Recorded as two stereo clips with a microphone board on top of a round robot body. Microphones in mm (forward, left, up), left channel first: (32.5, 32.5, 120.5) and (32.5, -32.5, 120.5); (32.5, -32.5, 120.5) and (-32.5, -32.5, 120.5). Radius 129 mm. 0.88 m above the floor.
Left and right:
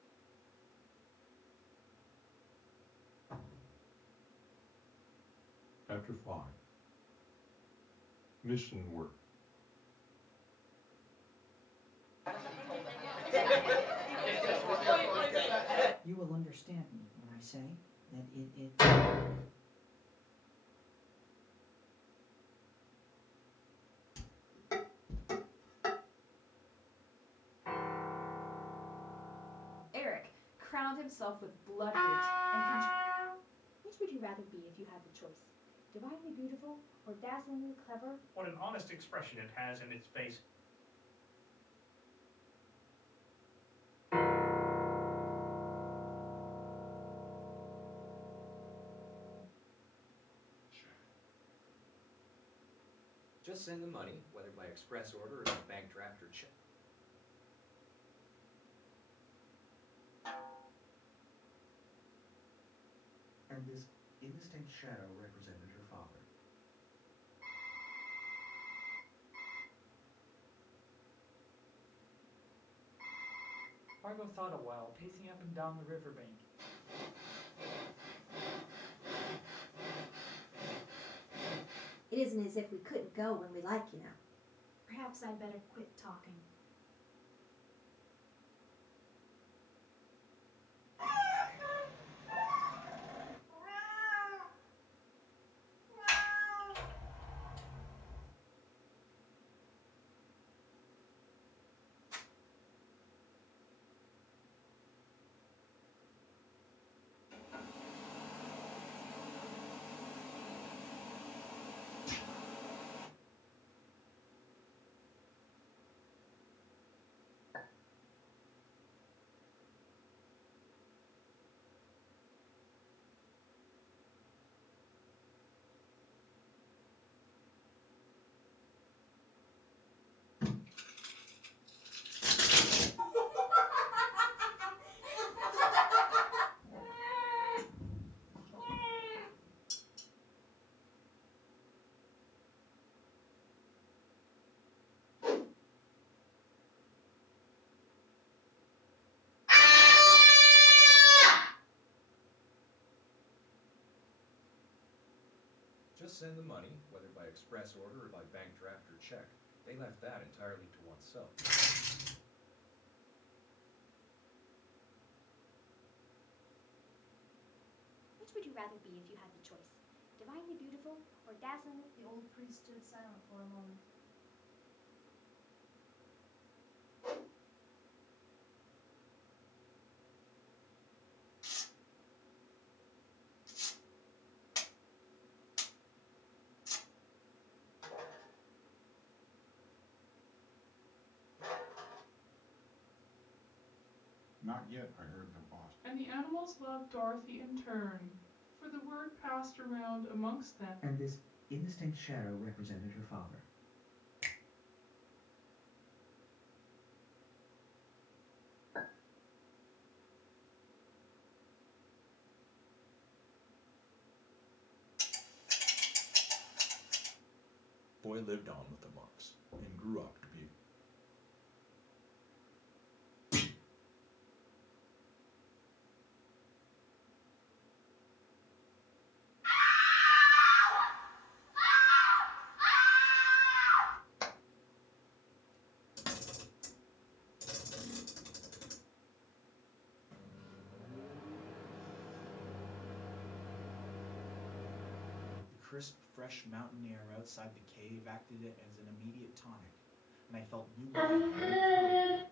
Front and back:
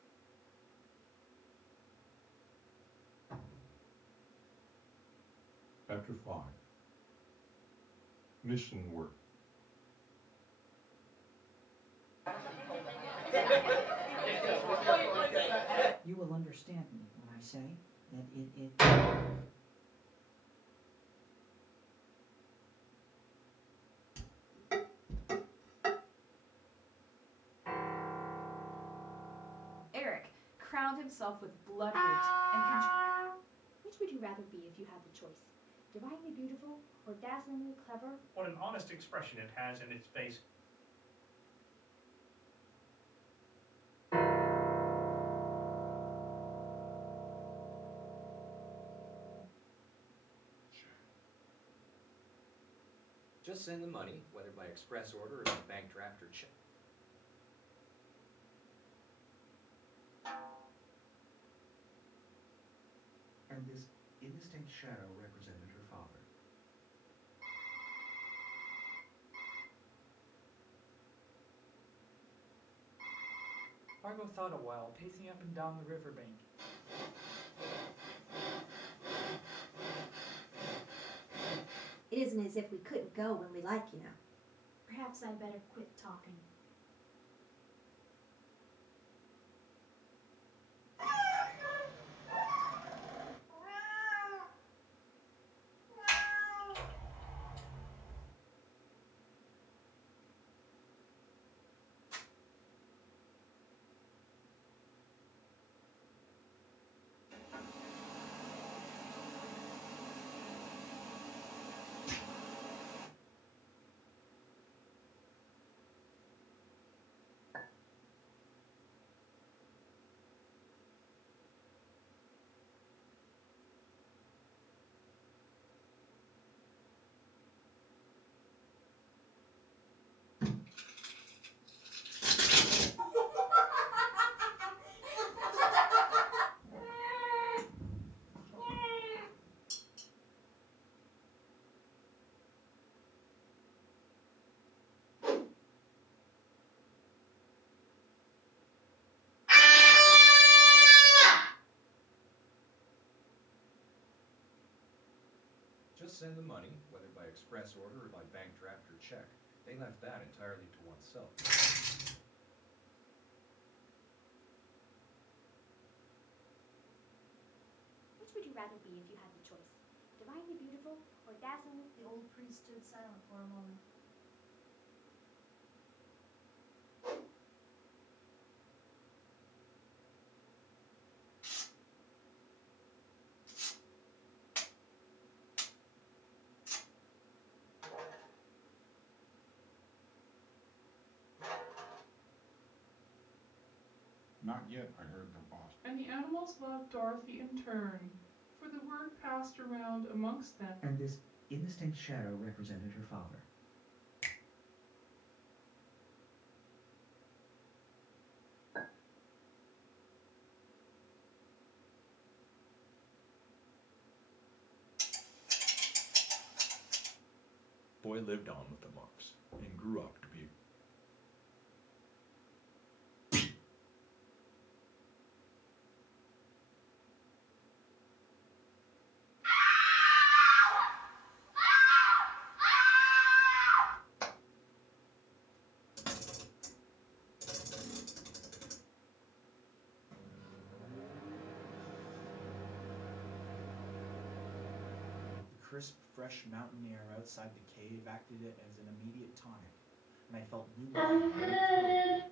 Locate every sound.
3.3 s a cupboard door: 140° left, 1.7 m
5.9 s a man speaking: 145° left, 1.7 m
12.3 s laughter: 25° left, 0.6 m
16.0 s a man speaking: 165° left, 1.6 m
18.8 s a door slam: 90° left, 0.9 m
24.2 s dishes clattering: 125° left, 1.2 m
27.6 s a piano: 80° left, 1.1 m
29.9 s a woman speaking: 110° left, 1.8 m
31.9 s a trumpet: 75° left, 0.9 m
33.8 s a woman speaking: 100° left, 1.3 m
38.4 s a man speaking: 120° left, 2 m
44.1 s a piano: 20° left, 0.6 m
50.7 s whispering: 170° left, 1.3 m
53.4 s a man speaking: 130° right, 1.0 m
55.5 s a pop: 115° right, 0.8 m
60.2 s a snare drum: 145° left, 1.5 m
63.5 s a man speaking: 120° left, 1.8 m
67.4 s typing on a keyboard: 160° right, 0.6 m
74.0 s a man speaking: 140° right, 1.2 m
76.6 s breathing: 135° right, 0.8 m
82.1 s a woman speaking: 95° left, 1.4 m
84.9 s a woman speaking: 155° left, 2.5 m
91.0 s a squeak: 140° right, 0.9 m
93.5 s a cat meowing: 135° left, 2 m
96.1 s a sliding door: 150° left, 1.4 m
102.1 s crumpling: 155° right, 0.8 m
107.3 s a hair dryer: 105° left, 1.8 m
112.1 s a clunk: 110° left, 1.3 m
117.5 s a clink: 120° left, 1.8 m
130.4 s tape being pulled: 150° left, 2.0 m
133.0 s laughter: 140° left, 1.2 m
136.6 s a cat meowing: 120° left, 0.7 m
139.7 s dishes clattering: 120° left, 2 m
145.2 s a whoosh: 100° left, 1.3 m
149.5 s a scream: 110° left, 2 m
156.0 s a man speaking: 80° left, 0.9 m
161.4 s crushing: 155° left, 2.5 m
168.2 s a woman speaking: 15° left, 0.8 m
172.0 s a woman speaking: 125° left, 2 m
177.0 s a whoosh: 155° left, 1.1 m
181.4 s tearing paper: 65° left, 0.6 m
187.8 s dishes clattering: 110° left, 2 m
194.4 s a man speaking: 115° right, 1.1 m
195.8 s a woman speaking: 130° left, 2.0 m
200.8 s a man speaking: 85° left, 1.2 m
204.2 s a finger snap: 45° right, 0.7 m
208.8 s a clink: 135° left, 1.8 m
215.0 s scissors: 140° left, 1.2 m
218.0 s a man speaking: 65° right, 0.6 m
219.5 s a thud: 130° right, 0.7 m
223.3 s a clunk: 135° left, 1.5 m
229.4 s a scream: 115° left, 2 m
234.2 s hammering: 70° left, 0.7 m
236.0 s a camera shutter: 90° left, 1.1 m
240.1 s a microwave: 175° right, 1.0 m
245.5 s a man speaking: 175° right, 0.9 m
250.9 s singing: 15° left, 0.9 m